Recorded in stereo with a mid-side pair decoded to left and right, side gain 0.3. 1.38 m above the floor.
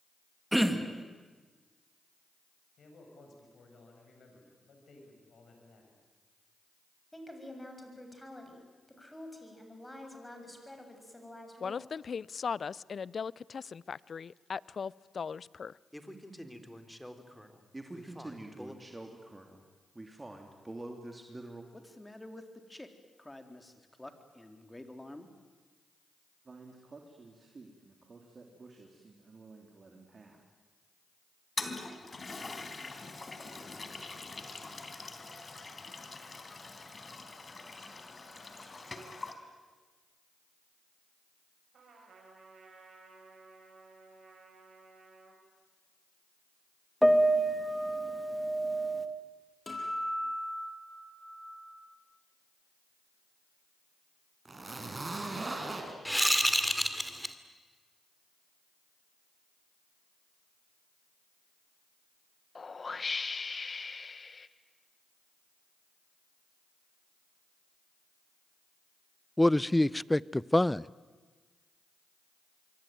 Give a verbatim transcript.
He awoke once before dawn and remembered, but vaguely, all that had happened. Think of the amount of brutality, the cruelty, and the lies allowed to spread over the civilized world. One of them paints sawdust in a delicatessen factory at twelve dollars per. If we continue to unshell the kernel, if we, we continue to unshell the kernel, we find below this mineral. What's the matter with the chick? Cried Missus Cluck in great alarm. Vines clutched at his feet, and the close-set bushes seemed unwilling to let him pass. What does he expect to find?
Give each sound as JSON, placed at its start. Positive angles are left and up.
{"t": 0.5, "sound": "throat clearing", "azimuth_deg": -10, "distance_m": 2.5}
{"t": 2.8, "sound": "a man speaking", "azimuth_deg": 65, "distance_m": 8.5}
{"t": 7.1, "sound": "a woman speaking", "azimuth_deg": 10, "distance_m": 7.5}
{"t": 11.6, "sound": "a woman speaking", "azimuth_deg": 55, "distance_m": 0.5}
{"t": 15.9, "sound": "a man speaking", "azimuth_deg": 0, "distance_m": 3.5}
{"t": 17.7, "sound": "a man speaking", "azimuth_deg": -25, "distance_m": 3.0}
{"t": 21.7, "sound": "a man speaking", "azimuth_deg": 10, "distance_m": 3.5}
{"t": 26.4, "sound": "a man speaking", "azimuth_deg": -50, "distance_m": 3.5}
{"t": 31.6, "sound": "a toilet flushing", "azimuth_deg": 35, "distance_m": 3.5}
{"t": 41.7, "sound": "a trumpet", "azimuth_deg": -70, "distance_m": 7.0}
{"t": 47.0, "sound": "a piano", "azimuth_deg": 0, "distance_m": 2.0}
{"t": 49.7, "sound": "a guitar", "azimuth_deg": 35, "distance_m": 8.0}
{"t": 54.5, "sound": "a zipper", "azimuth_deg": -35, "distance_m": 5.0}
{"t": 56.0, "sound": "a whoosh", "azimuth_deg": -5, "distance_m": 2.5}
{"t": 62.5, "sound": "a whoosh", "azimuth_deg": 40, "distance_m": 1.5}
{"t": 69.4, "sound": "a man speaking", "azimuth_deg": 10, "distance_m": 0.6}